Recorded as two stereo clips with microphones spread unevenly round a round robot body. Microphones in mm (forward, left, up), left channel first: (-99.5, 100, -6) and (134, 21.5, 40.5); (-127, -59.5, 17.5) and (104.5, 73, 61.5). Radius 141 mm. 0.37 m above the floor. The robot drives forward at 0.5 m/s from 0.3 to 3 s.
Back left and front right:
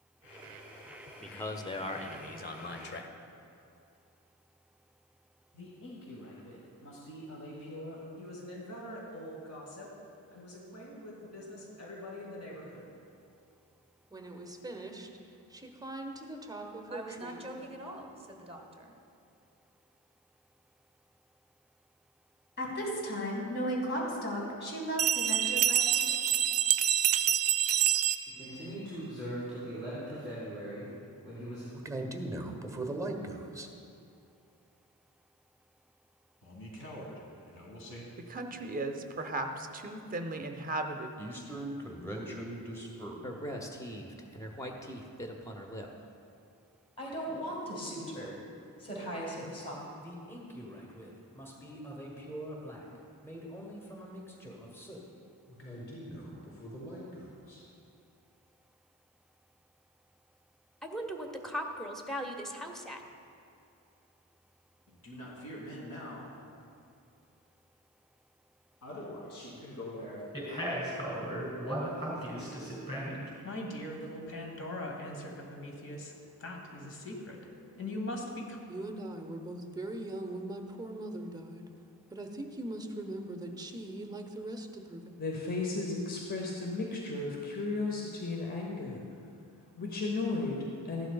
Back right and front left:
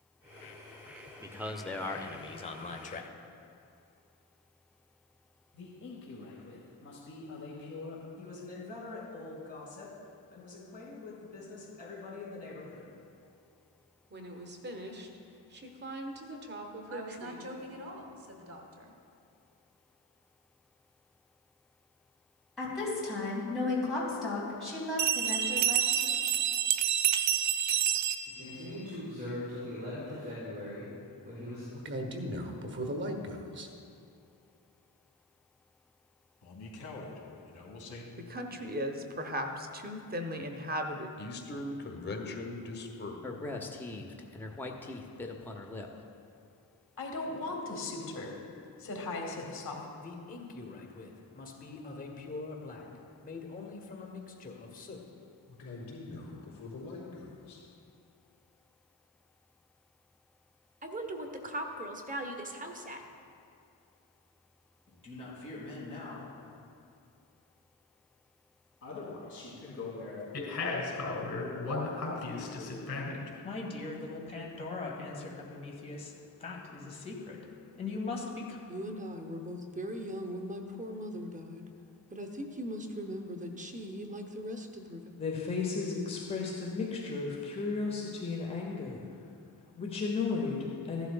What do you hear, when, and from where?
1.2 s a man speaking: 110° left, 0.8 m; by 3.1 s 165° left, 1.3 m
5.5 s a man speaking: straight behind, 1.6 m
8.2 s a woman speaking: 155° left, 4 m
14.1 s a woman speaking: 60° left, 1.2 m
16.9 s a woman speaking: 50° left, 1.6 m
22.6 s a woman speaking: 125° left, 3.5 m
25.0 s a bell: 5° left, 0.5 m
28.3 s a man speaking: 90° left, 4 m
31.7 s a man speaking: 65° left, 1.4 m
36.4 s a man speaking: 165° right, 3 m
38.2 s a woman speaking: 10° left, 0.8 m
41.2 s a man speaking: 125° right, 1.4 m
43.2 s a man speaking: 165° left, 0.9 m
47.0 s a woman speaking: 140° right, 2 m
50.0 s a man speaking: 135° right, 1.7 m
55.5 s a man speaking: 155° right, 4 m
60.8 s a woman speaking: 85° left, 1.1 m
64.9 s a man speaking: 145° left, 4.5 m
68.8 s a man speaking: 175° left, 3 m
70.3 s a man speaking: 125° right, 3.5 m
73.4 s a woman speaking: 150° left, 2 m
78.7 s a woman speaking: 60° left, 0.9 m
85.2 s a woman speaking: 160° left, 1.2 m